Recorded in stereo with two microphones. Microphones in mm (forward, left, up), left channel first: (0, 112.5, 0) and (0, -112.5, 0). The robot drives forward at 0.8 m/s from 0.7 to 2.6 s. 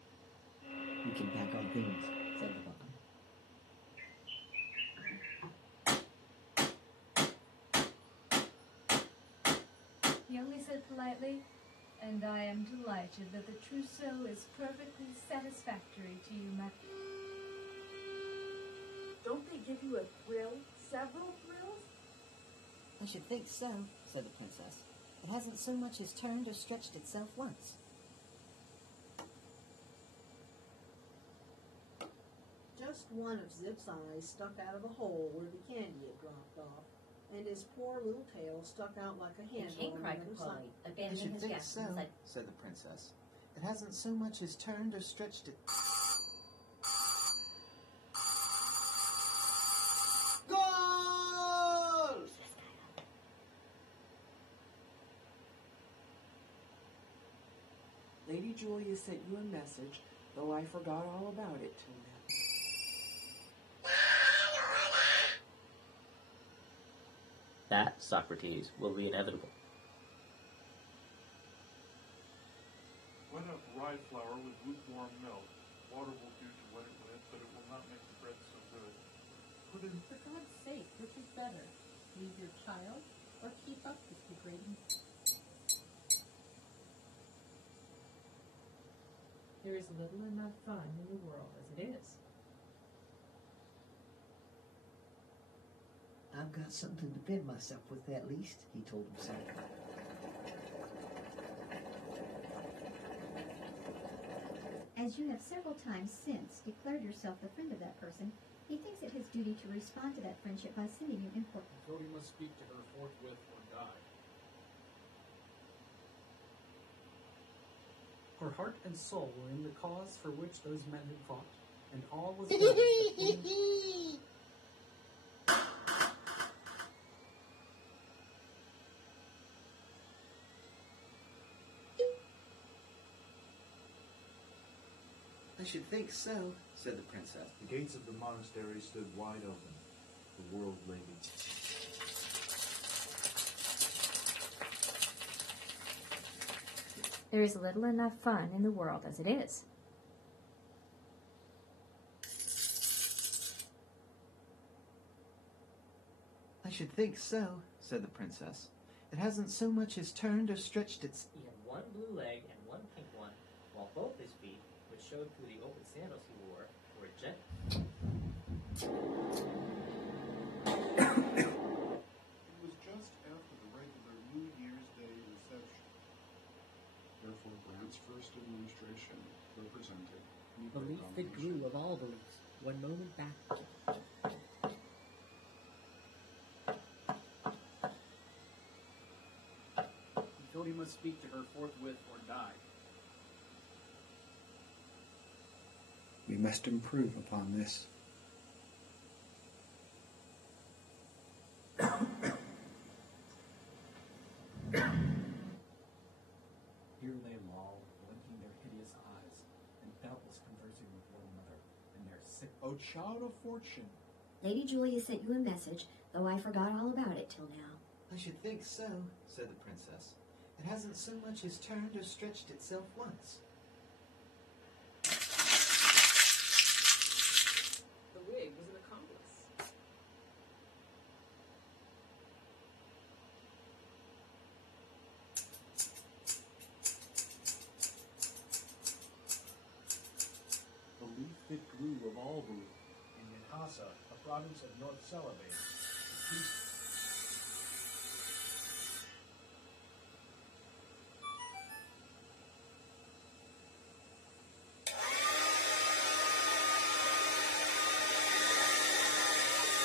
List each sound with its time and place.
1.0 s a man speaking: 30° right (ahead or behind), 1.0 m; by 3.0 s 25° right (ahead or behind), 1.2 m
4.0 s a bird: 75° right (ahead or behind), 1.3 m
5.9 s a gunshot: 10° right (ahead or behind), 2 m
10.3 s a woman speaking: 5° right (ahead or behind), 3 m
16.8 s a violin: centre (ahead or behind), 3.5 m
19.2 s a woman speaking: 10° left (ahead or behind), 2 m
23.0 s a man speaking: 25° right (ahead or behind), 0.7 m
29.2 s chopping: 40° right (ahead or behind), 1.8 m
32.8 s a woman speaking: 20° right (ahead or behind), 1.6 m
39.6 s a woman speaking: 20° right (ahead or behind), 2.5 m
41.1 s a man speaking: 15° right (ahead or behind), 0.8 m
45.7 s a doorbell: 20° left (ahead or behind), 1.6 m
50.5 s a shout: 10° right (ahead or behind), 2.5 m
52.3 s whispering: 25° right (ahead or behind), 0.8 m
58.3 s a woman speaking: 10° right (ahead or behind), 1.1 m
62.3 s a ringtone: 15° left (ahead or behind), 3 m
63.8 s a shout: 15° right (ahead or behind), 1.1 m
67.7 s a man speaking: 20° right (ahead or behind), 0.7 m
73.3 s a man speaking: 5° right (ahead or behind), 3 m
80.1 s a woman speaking: 15° left (ahead or behind), 3.5 m
84.9 s tapping: 25° right (ahead or behind), 2.5 m
89.6 s a woman speaking: 20° right (ahead or behind), 3 m
96.3 s a man speaking: 5° right (ahead or behind), 2.5 m
99.1 s boiling: centre (ahead or behind), 3 m
105.0 s a woman speaking: 45° left (ahead or behind), 1.2 m
111.7 s a man speaking: 25° right (ahead or behind), 3 m
118.4 s a man speaking: 10° right (ahead or behind), 1.8 m
122.5 s laughter: 20° left (ahead or behind), 0.6 m
125.5 s a clap: 70° right (ahead or behind), 0.7 m
132.0 s a cowbell: 25° right (ahead or behind), 0.5 m
135.6 s a man speaking: 50° right (ahead or behind), 1.2 m
137.6 s a man speaking: centre (ahead or behind), 2.5 m
141.2 s frying: 20° right (ahead or behind), 1.0 m
147.3 s a woman speaking: 15° left (ahead or behind), 0.7 m
152.2 s a dropped coin: 70° right (ahead or behind), 0.6 m
156.6 s a man speaking: 5° left (ahead or behind), 0.7 m
161.3 s a man speaking: centre (ahead or behind), 2.5 m
167.5 s chewing: 20° right (ahead or behind), 2 m
168.8 s a gunshot: 20° right (ahead or behind), 1.7 m
171.0 s a cough: 40° left (ahead or behind), 0.7 m
172.5 s a man speaking: 10° left (ahead or behind), 3 m
177.2 s a man speaking: 25° left (ahead or behind), 1.8 m
180.7 s a man speaking: 45° right (ahead or behind), 0.6 m
183.5 s knocking: 20° right (ahead or behind), 0.5 m
190.4 s a man speaking: 10° left (ahead or behind), 1.2 m
196.3 s a man speaking: 40° left (ahead or behind), 0.6 m
201.8 s a cough: 5° right (ahead or behind), 2.5 m
207.0 s a man speaking: 5° right (ahead or behind), 3.5 m
212.6 s a man speaking: 25° left (ahead or behind), 0.8 m
214.4 s a woman speaking: 65° left (ahead or behind), 1.0 m
218.1 s a man speaking: 30° right (ahead or behind), 2.5 m
225.0 s crumpling: centre (ahead or behind), 0.8 m
228.1 s a woman speaking: 10° left (ahead or behind), 1.9 m
229.6 s a drawer: 45° right (ahead or behind), 0.8 m
235.3 s scissors: 5° left (ahead or behind), 2 m
241.0 s a man speaking: 15° right (ahead or behind), 1.3 m
243.2 s a man speaking: 5° left (ahead or behind), 3 m
245.5 s sawing: 10° left (ahead or behind), 1.1 m
251.2 s a ringtone: 20° left (ahead or behind), 2.5 m
254.9 s a hair dryer: 50° left (ahead or behind), 0.9 m